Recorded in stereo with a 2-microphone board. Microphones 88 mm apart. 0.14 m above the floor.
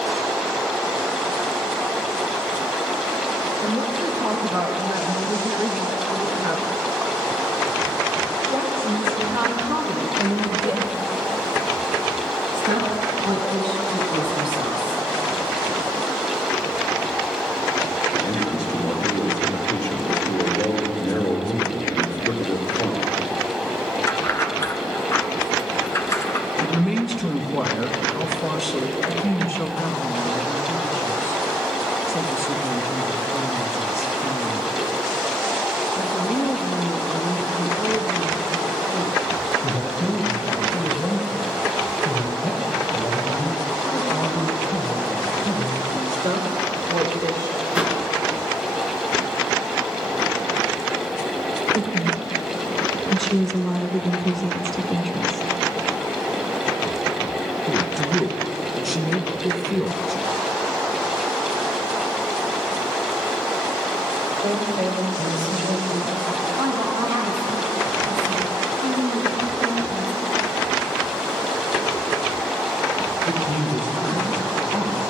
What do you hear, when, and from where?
3.6 s a woman speaking: 40° right (ahead or behind), 1.8 m
8.5 s a woman speaking: 25° right (ahead or behind), 3.5 m
12.5 s a woman speaking: 75° right (ahead or behind), 5.5 m
18.1 s a man speaking: 50° left (ahead or behind), 2.5 m
24.1 s keys jangling: 35° left (ahead or behind), 0.9 m
26.6 s a man speaking: centre (ahead or behind), 1.2 m
29.1 s a woman speaking: 35° left (ahead or behind), 1.2 m
36.0 s a woman speaking: 55° left (ahead or behind), 1.9 m
39.6 s a man speaking: 40° left (ahead or behind), 3.5 m
46.1 s a woman speaking: 55° right (ahead or behind), 2 m
47.7 s a microwave: 10° right (ahead or behind), 1.5 m
51.7 s a woman speaking: 5° left (ahead or behind), 1.2 m
57.7 s a man speaking: centre (ahead or behind), 1.1 m
64.4 s a woman speaking: 65° right (ahead or behind), 3.5 m
66.6 s a woman speaking: 75° right (ahead or behind), 5 m
73.3 s a man speaking: 30° right (ahead or behind), 4.5 m